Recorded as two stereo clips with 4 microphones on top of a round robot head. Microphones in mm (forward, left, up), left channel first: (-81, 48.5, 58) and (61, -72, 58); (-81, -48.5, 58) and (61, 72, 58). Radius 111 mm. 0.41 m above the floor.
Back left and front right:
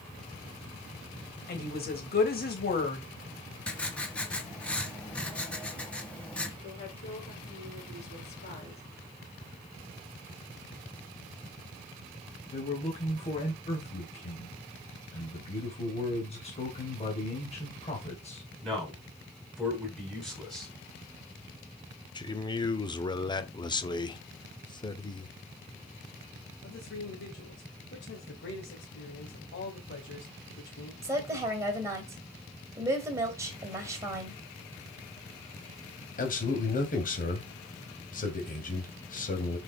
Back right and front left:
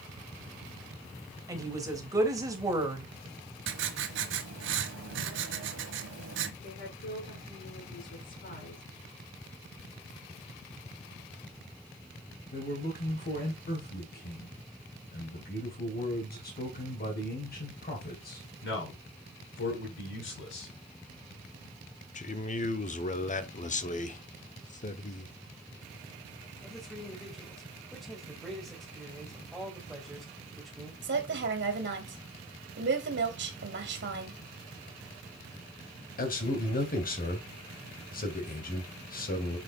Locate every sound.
1.5 s a woman speaking: 110° left, 3 m
3.7 s writing: 55° left, 1.2 m
6.6 s a woman speaking: 175° right, 5 m
12.5 s a man speaking: 170° right, 3 m
18.6 s a man speaking: 135° right, 4.5 m
22.1 s a man speaking: 165° right, 1.1 m
26.6 s a man speaking: 130° left, 2.5 m
31.0 s a woman speaking: 30° left, 2 m
36.2 s a man speaking: straight behind, 2.5 m